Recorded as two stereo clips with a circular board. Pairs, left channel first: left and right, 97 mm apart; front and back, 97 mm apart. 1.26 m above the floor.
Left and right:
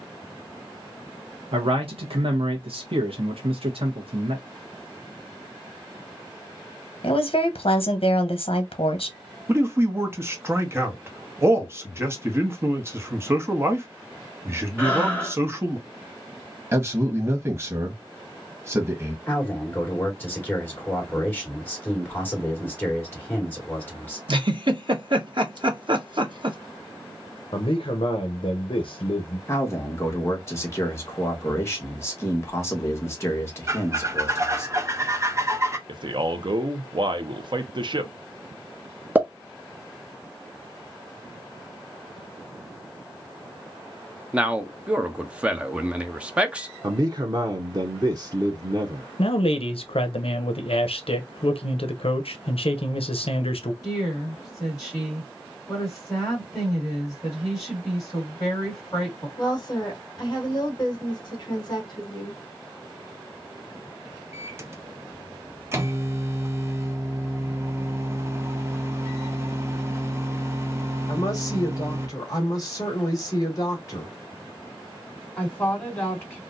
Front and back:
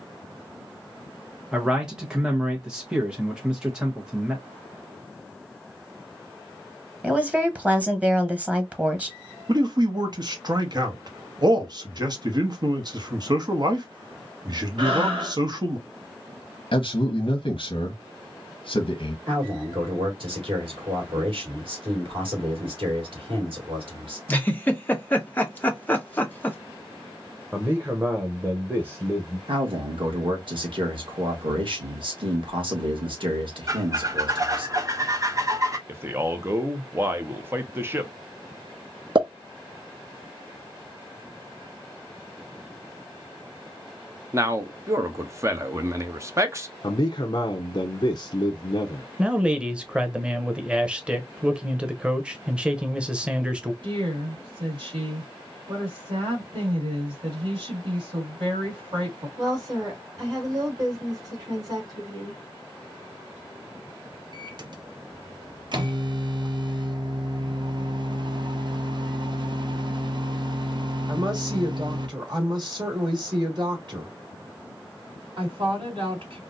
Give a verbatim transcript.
I write to commemorate the spirit in which Mister Templeton met. It was very pleasant there on the side porch. What if we were to strike out all suggestive influences from social life? We should give up social... Absolutely nothing, sir, said the ape. I'll then go to work to secure his cooperation in a scheme possibly as mysterious to him as it was to us. A meeker man than this lived. I'll then go to work to secure his cooperation in a scheme possibly as mysterious to him as it was to us. If they all go, why, we'll fight the ship. Now, you're a good fellow in many respects. A meeker man than this lived never. Now, ladies, cried the man with the ash stick, looking into the coach and shaking Missus Sanders to... Dear, said she, what a sad thing it is that he should be so very frightful. Well, sir, I have a little business to transact with you. I must see a doctor. I must certainly see a doctor. I thought it out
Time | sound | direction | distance
1.5 | a man speaking | 100° right | 1.0 m
7.0 | a woman speaking | 105° left | 0.8 m
9.5 | a man speaking | 150° right | 1.0 m
14.8 | breathing | 160° left | 1.5 m
16.7 | a man speaking | 25° right | 0.9 m
19.3 | a man speaking | 160° left | 2 m
24.3 | a giggle | 70° right | 0.8 m
27.5 | a man speaking | 110° left | 0.7 m
29.5 | a man speaking | 150° left | 1.5 m
33.7 | a squeak | 140° right | 0.6 m
35.9 | a man speaking | 115° right | 0.7 m
39.1 | a pop | 160° right | 0.9 m
44.3 | a man speaking | 155° right | 0.6 m
46.8 | a man speaking | 45° right | 0.5 m
49.2 | a man speaking | 100° left | 0.6 m
53.8 | a woman speaking | 145° left | 2 m
59.4 | a woman speaking | 130° left | 1.8 m
64.3 | a microwave | 150° right | 0.8 m
71.1 | a woman speaking | 140° left | 1.9 m
75.4 | a woman speaking | 160° left | 2.5 m